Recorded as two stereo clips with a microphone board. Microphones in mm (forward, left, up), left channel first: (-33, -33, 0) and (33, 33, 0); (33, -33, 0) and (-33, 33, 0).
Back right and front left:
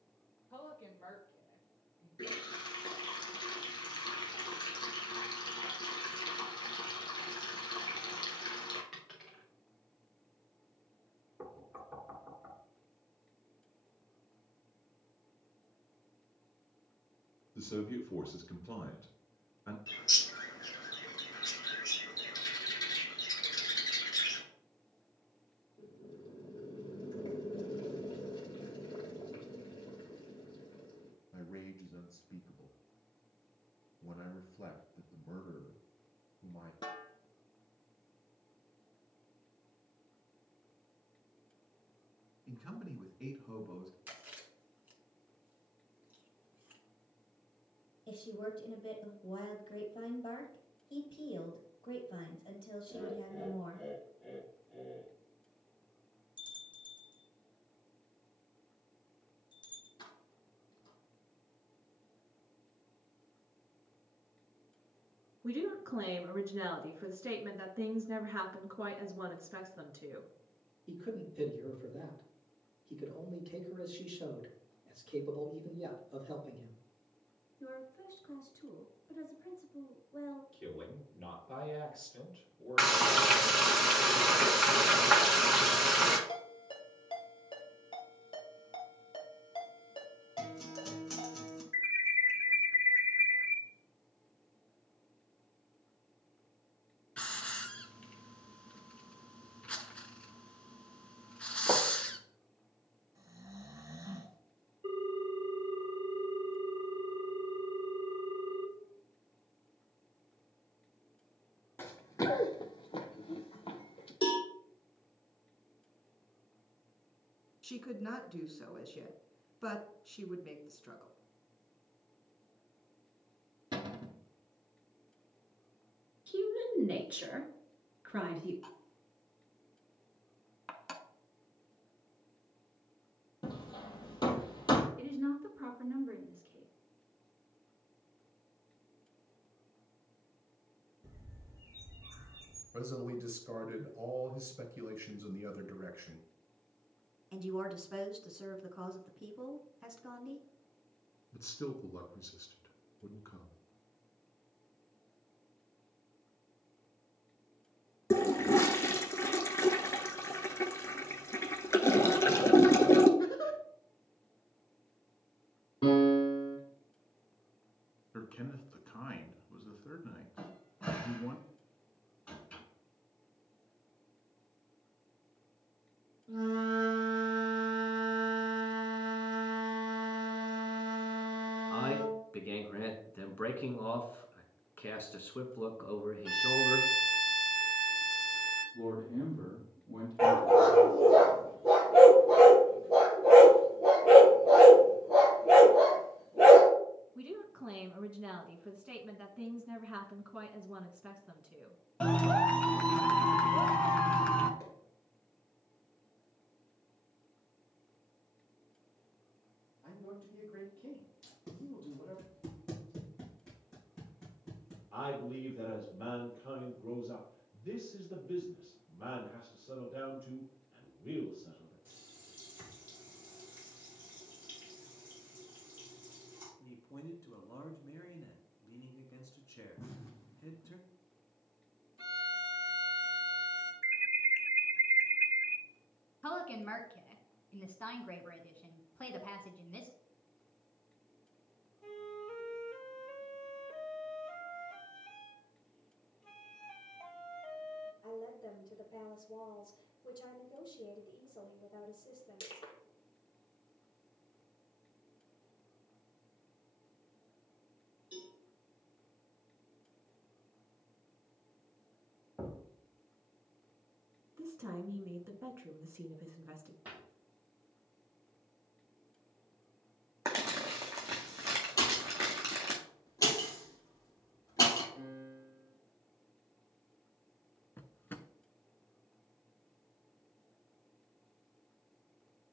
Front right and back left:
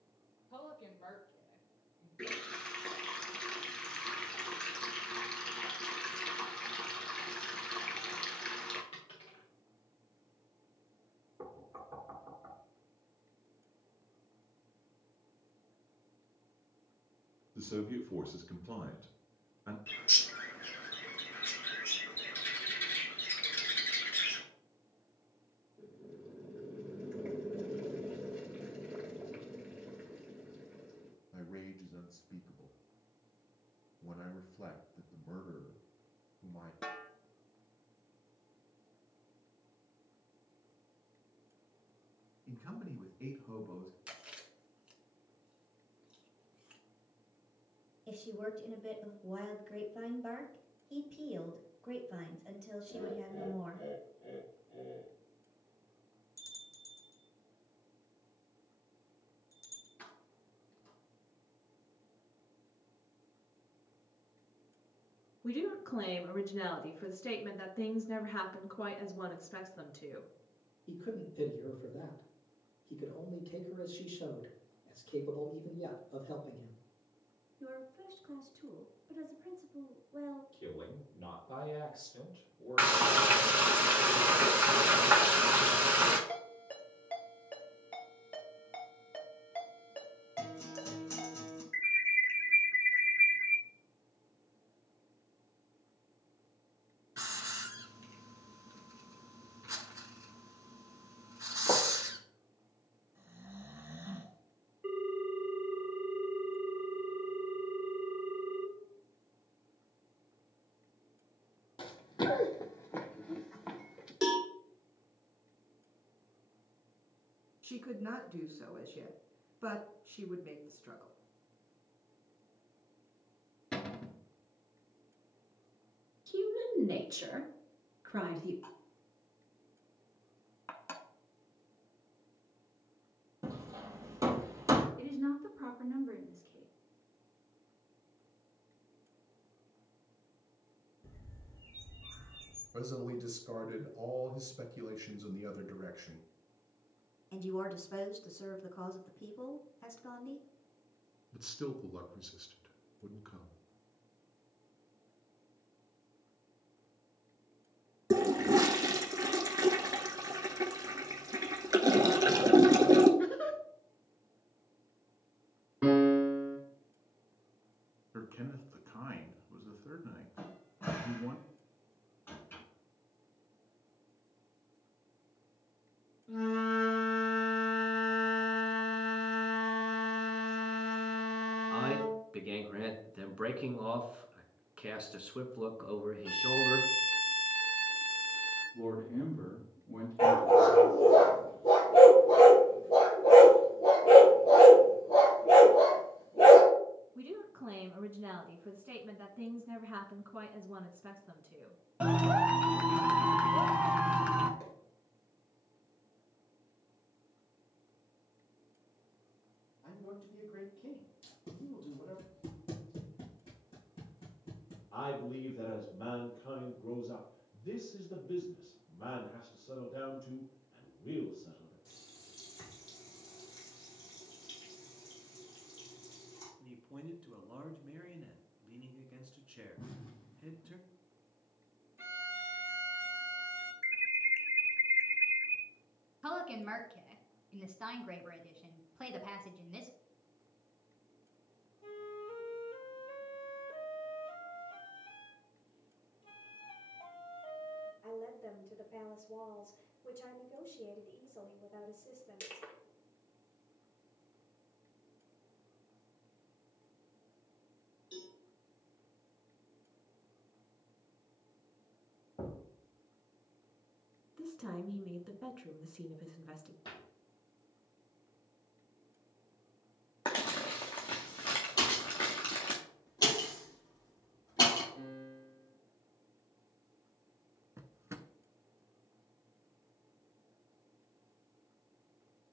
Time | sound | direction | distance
0.5 | a woman speaking | 60° right | 4.5 m
2.2 | a running tap | 125° right | 1.4 m
8.9 | a dropped coin | 45° right | 3.5 m
11.4 | knocking | 110° left | 1.8 m
17.6 | a man speaking | straight behind | 1.7 m
19.9 | a bird | 105° right | 1.0 m
25.8 | boiling | 145° right | 2.5 m
31.3 | a man speaking | 90° right | 2 m
36.8 | a snare drum | 125° right | 1.1 m
42.5 | a man speaking | 120° left | 1.6 m
44.1 | chewing | 80° left | 1.4 m
48.1 | a woman speaking | 140° right | 3 m
52.9 | laughter | 50° right | 4 m
56.4 | a bell | 100° right | 1.1 m
60.0 | keys jangling | 115° right | 2 m
65.4 | a woman speaking | straight ahead | 1.5 m
70.9 | a man speaking | 35° right | 4 m
77.6 | a woman speaking | 175° left | 1.7 m
80.5 | a man speaking | 50° right | 3.5 m
82.8 | frying | 125° left | 1.6 m
86.3 | a ringtone | 120° right | 1.2 m
90.4 | a guitar | 40° right | 1.9 m
91.7 | an alarm | 10° left | 2 m
97.2 | a hiss | 155° left | 1.0 m
101.7 | writing | 35° right | 1.9 m
103.2 | snoring | 85° left | 0.9 m
104.8 | a ringtone | 65° left | 1.0 m
111.8 | running footsteps | 65° right | 1.3 m
114.2 | a cowbell | 140° right | 2.5 m
117.6 | a woman speaking | 140° left | 1.1 m
123.7 | a cupboard door | 35° left | 1.4 m
126.3 | a woman speaking | 115° left | 1.5 m
128.6 | cutlery clinking | 50° right | 0.8 m
133.4 | hammering | 170° right | 1.0 m
135.0 | a woman speaking | 100° left | 1.8 m
141.0 | a bird | 5° right | 3.5 m
142.7 | a man speaking | 100° left | 1.9 m
147.3 | a woman speaking | 25° right | 1.3 m
151.3 | a man speaking | 145° right | 1.3 m
158.1 | a toilet flushing | 175° left | 0.7 m
163.2 | a giggle | 110° right | 1.1 m
165.8 | a piano | 150° right | 2.5 m
168.1 | a man speaking | 160° left | 1.2 m
170.4 | a cupboard door | 75° right | 1.7 m
176.3 | a flute | 30° left | 1.4 m
181.7 | a man speaking | 165° right | 1.2 m
186.2 | a violin | 40° right | 3 m
188.7 | a man speaking | 90° right | 2.5 m
190.2 | a dog barking | 45° right | 4 m
197.2 | a woman speaking | 105° left | 1.2 m
202.0 | a clap | 175° left | 0.9 m
204.6 | a pop | 90° right | 2 m
209.8 | a man speaking | 65° right | 3.5 m
211.2 | tape being pulled | 50° right | 4 m
214.9 | a man speaking | 20° right | 4 m
221.8 | a running tap | 20° right | 3.5 m
226.6 | a man speaking | 160° right | 1.5 m
229.8 | an explosion | 75° right | 1.5 m
232.0 | a violin | 80° left | 1.6 m
233.8 | an alarm | 115° left | 2.5 m
236.2 | a woman speaking | 165° right | 1.1 m
241.8 | a flute | 55° right | 0.7 m
248.0 | a woman speaking | 105° right | 2.5 m
252.4 | crushing | 115° right | 2.5 m
258.1 | a cowbell | 30° right | 4 m
262.4 | a thud | 40° right | 2.5 m
264.4 | a woman speaking | 60° left | 1.4 m
266.9 | a cupboard door | 25° right | 3.5 m
270.2 | crumpling | 10° right | 1.9 m
271.8 | a pop | 85° right | 3 m
274.9 | a piano | 20° right | 4.5 m
277.8 | a drawer | 170° left | 0.5 m